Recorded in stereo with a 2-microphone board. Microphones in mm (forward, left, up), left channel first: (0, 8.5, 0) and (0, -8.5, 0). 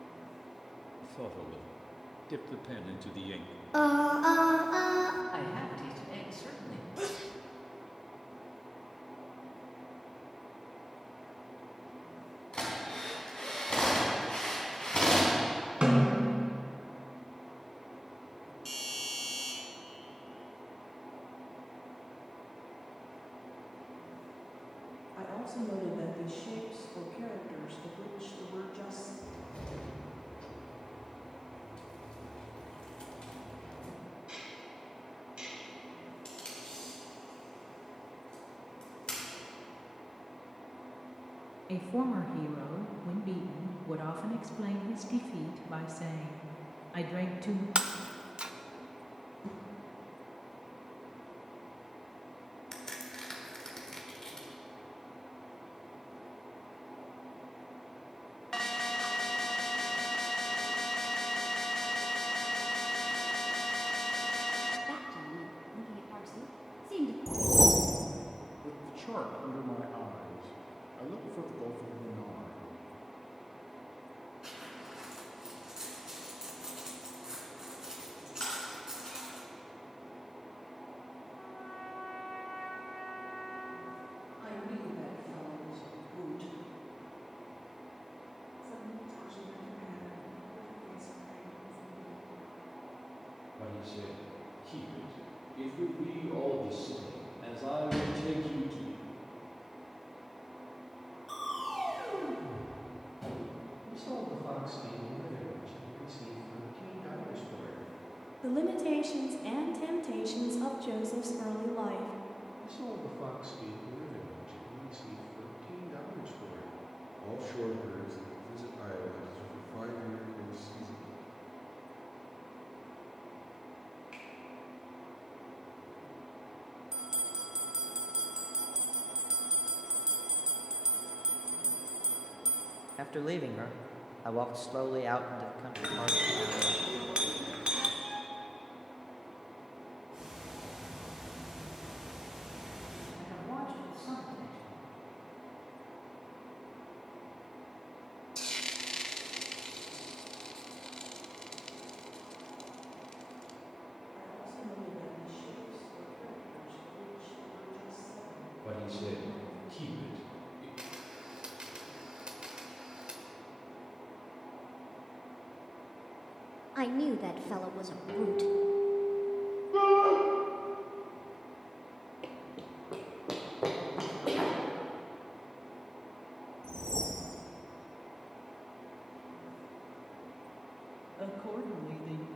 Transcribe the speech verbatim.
Thought a little. Dip the pen into the ink. Uh, uh, uh. I have tasted eggs, certainly. I also noted that these shapes or characters of which the word just A former hero, when beaten, would often explain his defeat by saying, I drank too much. He said, keep it. It will be all the same, as I will take you to. We sold the fox meat in the village and received thirteen dollars for it. The limitations and temptations of Joseph's early life. We sold the fox meat in the village and received thirteen dollars for it. All shorebirds that visit islands for five-year cruise season. After leaving her, I walked slowly out into the country part of the town. I watched the sunset. But he said, keep it. I knew that fellow was a brute. Accordingly, the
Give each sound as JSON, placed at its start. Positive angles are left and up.
{"t": 1.0, "sound": "a man speaking", "side_deg": 20, "distance_m": 0.6}
{"t": 3.7, "sound": "singing", "side_deg": -15, "distance_m": 0.7}
{"t": 5.3, "sound": "a man speaking", "side_deg": 40, "distance_m": 1.5}
{"t": 7.0, "sound": "a sneeze", "side_deg": -30, "distance_m": 0.6}
{"t": 12.5, "sound": "a drill", "side_deg": 70, "distance_m": 3.0}
{"t": 15.8, "sound": "a snare drum", "side_deg": -75, "distance_m": 2.0}
{"t": 18.6, "sound": "a doorbell", "side_deg": 25, "distance_m": 2.5}
{"t": 25.2, "sound": "a woman speaking", "side_deg": 35, "distance_m": 1.1}
{"t": 29.2, "sound": "a cupboard door", "side_deg": 85, "distance_m": 1.2}
{"t": 34.3, "sound": "ticking", "side_deg": -80, "distance_m": 4.0}
{"t": 36.2, "sound": "tape being pulled", "side_deg": 65, "distance_m": 2.5}
{"t": 41.7, "sound": "a woman speaking", "side_deg": -20, "distance_m": 0.7}
{"t": 47.8, "sound": "breaking glass", "side_deg": -55, "distance_m": 0.5}
{"t": 49.4, "sound": "a thud", "side_deg": 80, "distance_m": 3.5}
{"t": 52.7, "sound": "a crack", "side_deg": 35, "distance_m": 1.4}
{"t": 58.5, "sound": "an alarm", "side_deg": 20, "distance_m": 0.5}
{"t": 64.9, "sound": "a woman speaking", "side_deg": -20, "distance_m": 0.6}
{"t": 67.3, "sound": "a whoosh", "side_deg": -5, "distance_m": 0.5}
{"t": 68.6, "sound": "a man speaking", "side_deg": -25, "distance_m": 1.1}
{"t": 74.4, "sound": "a zipper", "side_deg": -35, "distance_m": 3.0}
{"t": 78.4, "sound": "breaking glass", "side_deg": 55, "distance_m": 4.0}
{"t": 81.3, "sound": "a trumpet", "side_deg": 35, "distance_m": 0.9}
{"t": 84.4, "sound": "a woman speaking", "side_deg": 45, "distance_m": 4.0}
{"t": 88.6, "sound": "a woman speaking", "side_deg": -35, "distance_m": 1.6}
{"t": 93.6, "sound": "a man speaking", "side_deg": -15, "distance_m": 1.4}
{"t": 97.9, "sound": "a whoosh", "side_deg": 25, "distance_m": 2.5}
{"t": 101.3, "sound": "crushing", "side_deg": 10, "distance_m": 1.5}
{"t": 103.9, "sound": "a man speaking", "side_deg": -40, "distance_m": 4.5}
{"t": 108.4, "sound": "a woman speaking", "side_deg": 5, "distance_m": 1.2}
{"t": 112.6, "sound": "a man speaking", "side_deg": -60, "distance_m": 1.2}
{"t": 117.2, "sound": "a man speaking", "side_deg": -20, "distance_m": 2.0}
{"t": 124.1, "sound": "a finger snap", "side_deg": -55, "distance_m": 3.5}
{"t": 126.9, "sound": "a bell", "side_deg": -50, "distance_m": 0.7}
{"t": 133.0, "sound": "a man speaking", "side_deg": -5, "distance_m": 0.5}
{"t": 135.8, "sound": "a clink", "side_deg": -75, "distance_m": 0.8}
{"t": 138.0, "sound": "a violin", "side_deg": 45, "distance_m": 4.5}
{"t": 140.1, "sound": "ticking", "side_deg": -55, "distance_m": 4.5}
{"t": 143.2, "sound": "a man speaking", "side_deg": 55, "distance_m": 1.3}
{"t": 148.3, "sound": "frying", "side_deg": 50, "distance_m": 0.5}
{"t": 154.2, "sound": "a woman speaking", "side_deg": 65, "distance_m": 3.0}
{"t": 158.6, "sound": "a man speaking", "side_deg": -5, "distance_m": 2.0}
{"t": 160.8, "sound": "a camera shutter", "side_deg": -60, "distance_m": 1.1}
{"t": 166.8, "sound": "a woman speaking", "side_deg": 25, "distance_m": 0.6}
{"t": 168.1, "sound": "a guitar", "side_deg": -5, "distance_m": 1.7}
{"t": 169.7, "sound": "a shout", "side_deg": 10, "distance_m": 1.2}
{"t": 172.2, "sound": "running footsteps", "side_deg": -40, "distance_m": 0.9}
{"t": 176.6, "sound": "a whoosh", "side_deg": 65, "distance_m": 0.8}
{"t": 181.2, "sound": "a woman speaking", "side_deg": -50, "distance_m": 1.1}